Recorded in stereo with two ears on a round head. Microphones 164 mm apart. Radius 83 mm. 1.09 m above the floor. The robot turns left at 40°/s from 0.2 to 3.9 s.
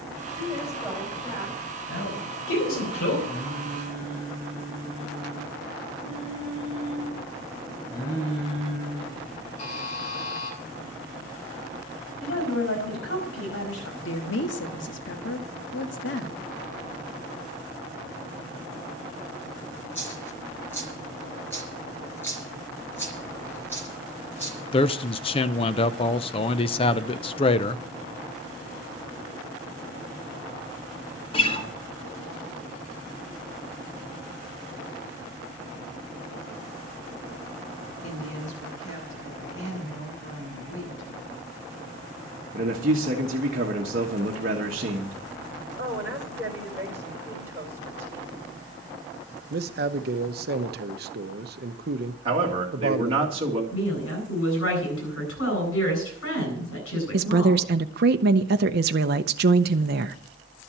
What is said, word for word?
Das glaube ich, ja. Gibt es 'n Klo? You know, you're likely to complicate matters. Dear me, said Missus Pepper. What's that? Thurston's chin went up also, and he sat a bit straighter. Indians were kept animal from wheat. But in a few seconds he recovered himself and looked rather ashamed. Oh, and ask Debbie to make some good toast for tea. Miss Abigail's sanitary stores, including... However, they were not so well... Amelia, who was writing to her twelve dearest friends at Chiswick His Hall. Brothers and a great many other Israelites joined him there.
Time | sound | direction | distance
0.3 | a woman speaking | 165° right | 6.5 m
1.9 | a man speaking | 120° left | 4 m
3.3 | singing | 50° left (ahead or behind) | 4.5 m
9.6 | a buzzer | 40° left (ahead or behind) | 3.5 m
12.2 | a woman speaking | 80° left | 7 m
14.0 | a woman speaking | 75° left (ahead or behind) | 1.5 m
19.9 | a dropped coin | 10° left (ahead or behind) | 4.5 m
24.7 | a man speaking | 30° left (ahead or behind) | 0.5 m
31.3 | a guitar | 35° left (ahead or behind) | 2 m
38.0 | a woman speaking | 40° left (ahead or behind) | 7.5 m
42.5 | a man speaking | 50° right (ahead or behind) | 1.4 m
45.8 | a woman speaking | 15° right (ahead or behind) | 4.5 m
49.5 | a man speaking | 55° right (ahead or behind) | 0.8 m
52.2 | a man speaking | 30° right (ahead or behind) | 2 m
53.7 | a woman speaking | 75° left (ahead or behind) | 8.5 m
57.1 | a woman speaking | 55° right (ahead or behind) | 0.6 m